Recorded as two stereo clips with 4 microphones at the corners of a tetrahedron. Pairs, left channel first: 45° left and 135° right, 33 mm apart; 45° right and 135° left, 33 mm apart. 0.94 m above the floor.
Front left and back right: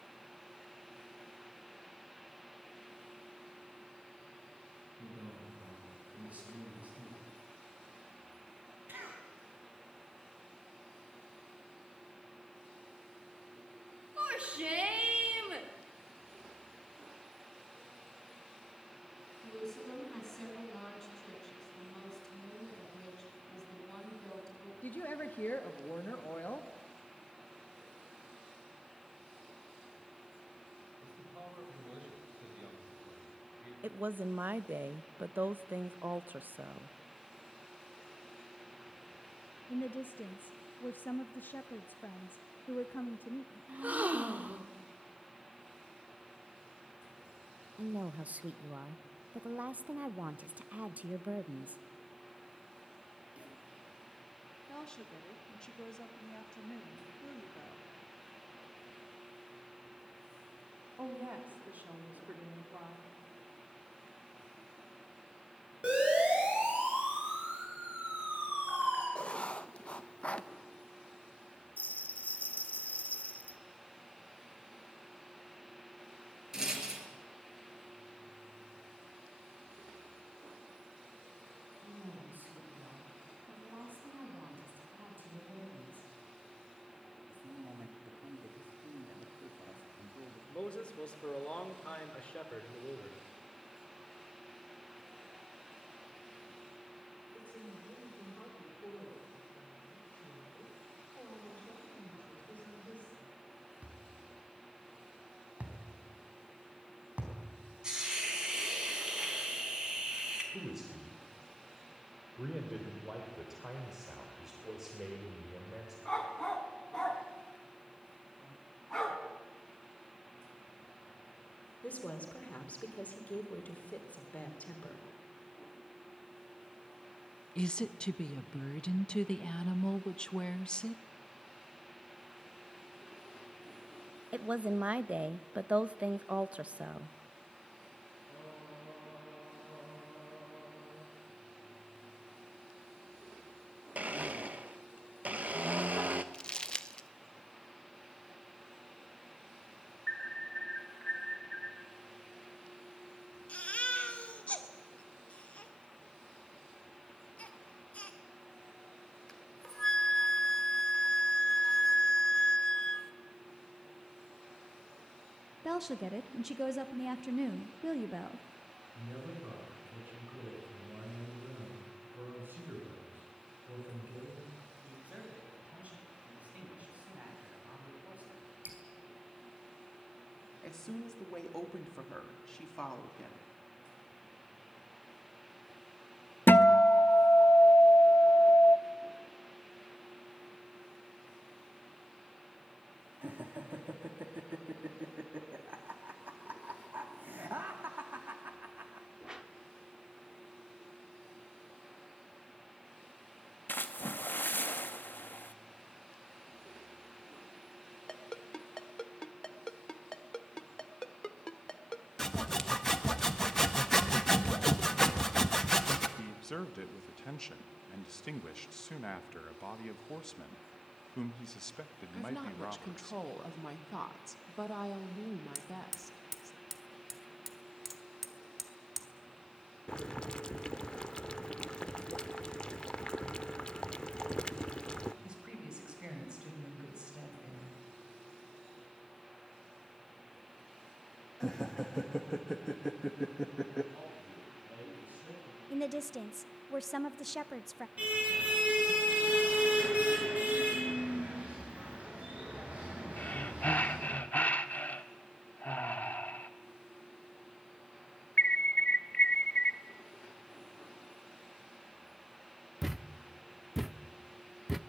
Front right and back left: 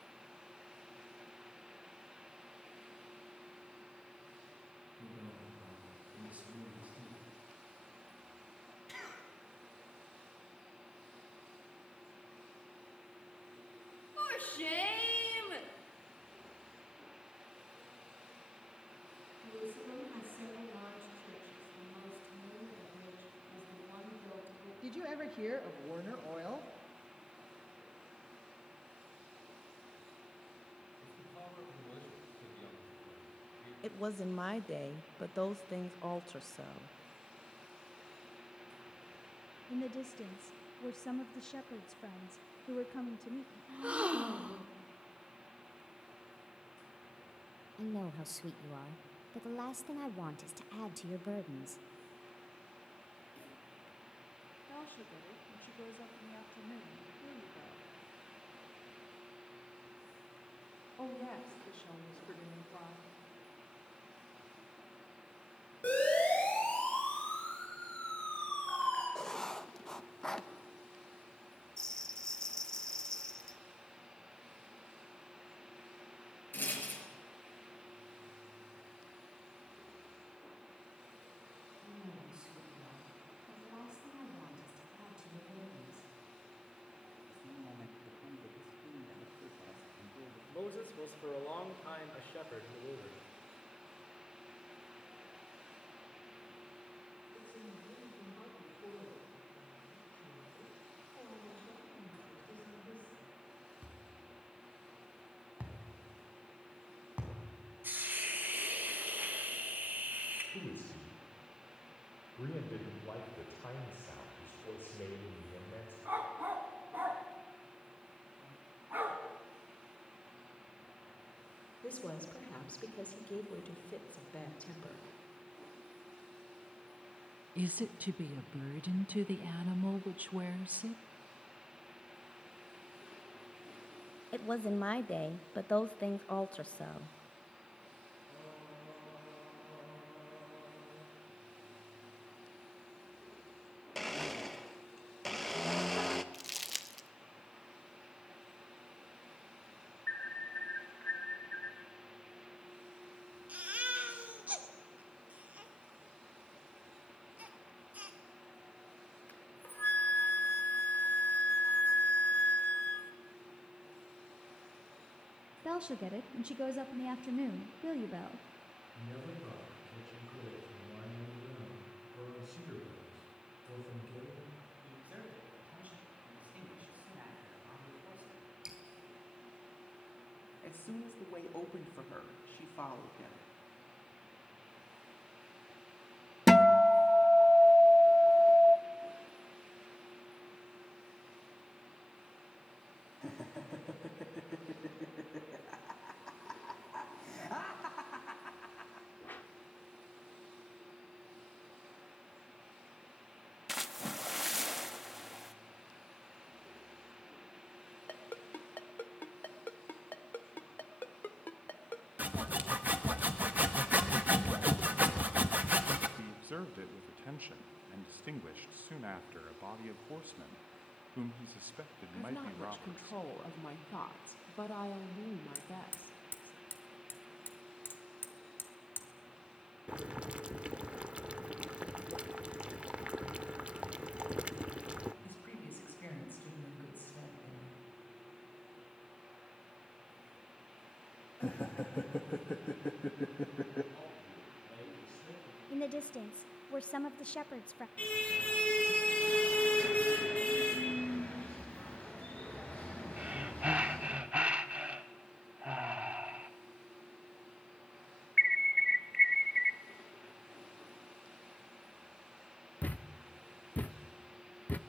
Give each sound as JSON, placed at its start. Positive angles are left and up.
{"t": 5.0, "sound": "a man speaking", "azimuth_deg": 180, "distance_m": 7.5}
{"t": 8.9, "sound": "a cough", "azimuth_deg": -135, "distance_m": 6.5}
{"t": 14.2, "sound": "a shout", "azimuth_deg": -80, "distance_m": 3.0}
{"t": 19.4, "sound": "a woman speaking", "azimuth_deg": 125, "distance_m": 8.5}
{"t": 24.8, "sound": "a woman speaking", "azimuth_deg": 65, "distance_m": 1.7}
{"t": 31.0, "sound": "a man speaking", "azimuth_deg": -80, "distance_m": 6.0}
{"t": 33.8, "sound": "a woman speaking", "azimuth_deg": -125, "distance_m": 0.6}
{"t": 39.7, "sound": "a woman speaking", "azimuth_deg": 30, "distance_m": 0.7}
{"t": 43.7, "sound": "a gasp", "azimuth_deg": -175, "distance_m": 1.4}
{"t": 47.8, "sound": "a woman speaking", "azimuth_deg": -140, "distance_m": 0.7}
{"t": 53.4, "sound": "a snare drum", "azimuth_deg": -85, "distance_m": 4.0}
{"t": 54.7, "sound": "a woman speaking", "azimuth_deg": -20, "distance_m": 2.0}
{"t": 61.0, "sound": "a woman speaking", "azimuth_deg": -100, "distance_m": 3.0}
{"t": 65.8, "sound": "a siren", "azimuth_deg": -80, "distance_m": 10.0}
{"t": 69.2, "sound": "writing", "azimuth_deg": 20, "distance_m": 1.0}
{"t": 71.8, "sound": "a bell", "azimuth_deg": 20, "distance_m": 1.1}
{"t": 76.5, "sound": "a rattle", "azimuth_deg": -65, "distance_m": 4.0}
{"t": 81.8, "sound": "a woman speaking", "azimuth_deg": -160, "distance_m": 7.5}
{"t": 87.3, "sound": "a man speaking", "azimuth_deg": -160, "distance_m": 3.0}
{"t": 90.5, "sound": "a man speaking", "azimuth_deg": -10, "distance_m": 2.5}
{"t": 97.3, "sound": "a woman speaking", "azimuth_deg": -10, "distance_m": 5.5}
{"t": 103.8, "sound": "a thud", "azimuth_deg": 180, "distance_m": 4.0}
{"t": 107.8, "sound": "a hiss", "azimuth_deg": 155, "distance_m": 4.0}
{"t": 110.5, "sound": "a man speaking", "azimuth_deg": -55, "distance_m": 3.0}
{"t": 116.0, "sound": "a dog barking", "azimuth_deg": 120, "distance_m": 3.5}
{"t": 121.8, "sound": "a woman speaking", "azimuth_deg": 0, "distance_m": 3.5}
{"t": 127.5, "sound": "a woman speaking", "azimuth_deg": 105, "distance_m": 0.8}
{"t": 134.3, "sound": "a woman speaking", "azimuth_deg": -90, "distance_m": 0.8}
{"t": 138.3, "sound": "singing", "azimuth_deg": 180, "distance_m": 9.0}
{"t": 143.9, "sound": "a blender", "azimuth_deg": -130, "distance_m": 1.1}
{"t": 146.3, "sound": "crumpling", "azimuth_deg": 45, "distance_m": 0.9}
{"t": 150.1, "sound": "an alarm", "azimuth_deg": -35, "distance_m": 2.5}
{"t": 153.5, "sound": "a baby crying", "azimuth_deg": 95, "distance_m": 1.8}
{"t": 159.3, "sound": "a flute", "azimuth_deg": -30, "distance_m": 2.0}
{"t": 165.6, "sound": "a woman speaking", "azimuth_deg": 145, "distance_m": 0.7}
{"t": 168.9, "sound": "a man speaking", "azimuth_deg": -140, "distance_m": 8.5}
{"t": 174.8, "sound": "a man speaking", "azimuth_deg": 175, "distance_m": 7.5}
{"t": 178.7, "sound": "dripping", "azimuth_deg": -155, "distance_m": 3.5}
{"t": 180.6, "sound": "a woman speaking", "azimuth_deg": -30, "distance_m": 2.0}
{"t": 186.5, "sound": "a guitar", "azimuth_deg": 45, "distance_m": 0.5}
{"t": 193.2, "sound": "laughter", "azimuth_deg": -115, "distance_m": 1.9}
{"t": 199.2, "sound": "a whoosh", "azimuth_deg": -65, "distance_m": 1.7}
{"t": 203.7, "sound": "a splash", "azimuth_deg": 50, "distance_m": 1.0}
{"t": 208.1, "sound": "a ringtone", "azimuth_deg": -25, "distance_m": 1.1}
{"t": 212.2, "sound": "sawing", "azimuth_deg": 120, "distance_m": 1.5}
{"t": 216.2, "sound": "a man speaking", "azimuth_deg": 115, "distance_m": 1.1}
{"t": 222.1, "sound": "a woman speaking", "azimuth_deg": -40, "distance_m": 1.5}
{"t": 225.6, "sound": "hammering", "azimuth_deg": -45, "distance_m": 1.3}
{"t": 229.9, "sound": "boiling", "azimuth_deg": 100, "distance_m": 0.7}
{"t": 235.2, "sound": "a woman speaking", "azimuth_deg": -70, "distance_m": 5.0}
{"t": 241.4, "sound": "laughter", "azimuth_deg": -30, "distance_m": 1.4}
{"t": 243.9, "sound": "a man speaking", "azimuth_deg": -100, "distance_m": 9.5}
{"t": 245.7, "sound": "a woman speaking", "azimuth_deg": -35, "distance_m": 0.6}
{"t": 248.0, "sound": "a car horn", "azimuth_deg": -90, "distance_m": 7.0}
{"t": 253.2, "sound": "breathing", "azimuth_deg": 85, "distance_m": 1.2}
{"t": 258.4, "sound": "an alarm", "azimuth_deg": 40, "distance_m": 0.8}
{"t": 262.8, "sound": "a thud", "azimuth_deg": -50, "distance_m": 0.6}